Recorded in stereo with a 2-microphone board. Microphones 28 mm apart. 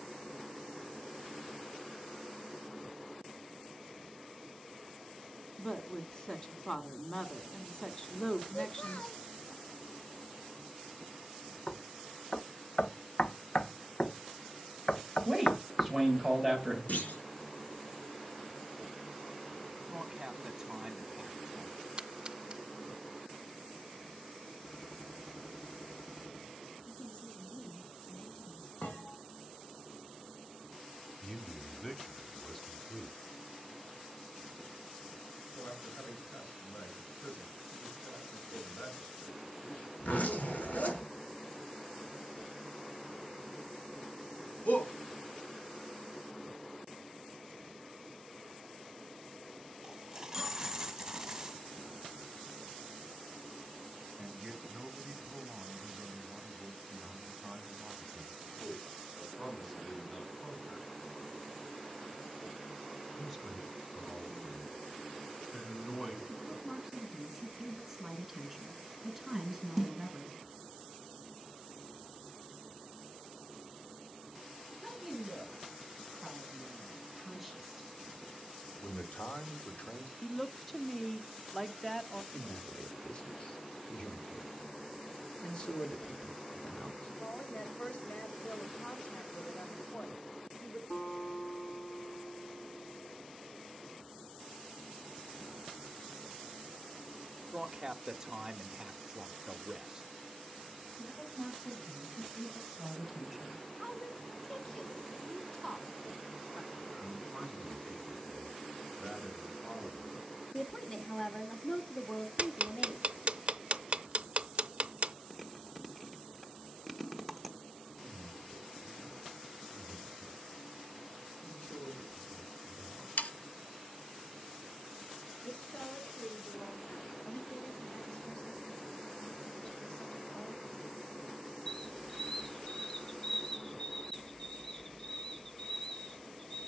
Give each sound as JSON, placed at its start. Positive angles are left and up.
{"t": 5.6, "sound": "a woman speaking", "side_deg": 25, "distance_m": 1.2}
{"t": 8.5, "sound": "a child speaking", "side_deg": 50, "distance_m": 1.2}
{"t": 11.7, "sound": "knocking", "side_deg": 35, "distance_m": 0.5}
{"t": 15.2, "sound": "a man speaking", "side_deg": 0, "distance_m": 3.5}
{"t": 16.9, "sound": "a clunk", "side_deg": 60, "distance_m": 3.0}
{"t": 19.9, "sound": "a man speaking", "side_deg": -20, "distance_m": 1.6}
{"t": 22.0, "sound": "a splash", "side_deg": -35, "distance_m": 1.1}
{"t": 24.6, "sound": "a gunshot", "side_deg": 45, "distance_m": 7.5}
{"t": 26.9, "sound": "a woman speaking", "side_deg": 30, "distance_m": 3.0}
{"t": 28.8, "sound": "a thud", "side_deg": 70, "distance_m": 4.0}
{"t": 31.2, "sound": "a man speaking", "side_deg": 10, "distance_m": 1.1}
{"t": 35.5, "sound": "a man speaking", "side_deg": 70, "distance_m": 6.5}
{"t": 40.0, "sound": "a zipper", "side_deg": 60, "distance_m": 5.5}
{"t": 44.6, "sound": "a shout", "side_deg": 65, "distance_m": 5.5}
{"t": 49.8, "sound": "a dropped coin", "side_deg": -20, "distance_m": 1.6}
{"t": 54.2, "sound": "a man speaking", "side_deg": -15, "distance_m": 2.0}
{"t": 58.4, "sound": "a man speaking", "side_deg": 10, "distance_m": 4.5}
{"t": 63.2, "sound": "a man speaking", "side_deg": 5, "distance_m": 4.0}
{"t": 66.3, "sound": "a woman speaking", "side_deg": -10, "distance_m": 4.0}
{"t": 69.8, "sound": "a snare drum", "side_deg": 0, "distance_m": 4.5}
{"t": 74.8, "sound": "a woman speaking", "side_deg": -5, "distance_m": 5.0}
{"t": 78.8, "sound": "a man speaking", "side_deg": 45, "distance_m": 1.7}
{"t": 80.2, "sound": "a woman speaking", "side_deg": 0, "distance_m": 0.7}
{"t": 82.3, "sound": "a man speaking", "side_deg": 30, "distance_m": 1.5}
{"t": 87.2, "sound": "a woman speaking", "side_deg": 50, "distance_m": 2.0}
{"t": 90.9, "sound": "a guitar", "side_deg": 40, "distance_m": 7.5}
{"t": 97.5, "sound": "a man speaking", "side_deg": -20, "distance_m": 0.8}
{"t": 101.0, "sound": "a woman speaking", "side_deg": 0, "distance_m": 3.5}
{"t": 103.8, "sound": "a woman speaking", "side_deg": 20, "distance_m": 1.8}
{"t": 107.0, "sound": "a man speaking", "side_deg": 20, "distance_m": 4.5}
{"t": 110.5, "sound": "a woman speaking", "side_deg": 20, "distance_m": 1.1}
{"t": 112.4, "sound": "ticking", "side_deg": -50, "distance_m": 0.6}
{"t": 115.3, "sound": "chewing", "side_deg": 0, "distance_m": 1.3}
{"t": 118.0, "sound": "a man speaking", "side_deg": 45, "distance_m": 2.5}
{"t": 123.2, "sound": "sawing", "side_deg": 70, "distance_m": 0.7}
{"t": 125.4, "sound": "a woman speaking", "side_deg": 35, "distance_m": 7.0}
{"t": 127.2, "sound": "a woman speaking", "side_deg": 30, "distance_m": 3.0}
{"t": 131.7, "sound": "a squeak", "side_deg": 15, "distance_m": 0.6}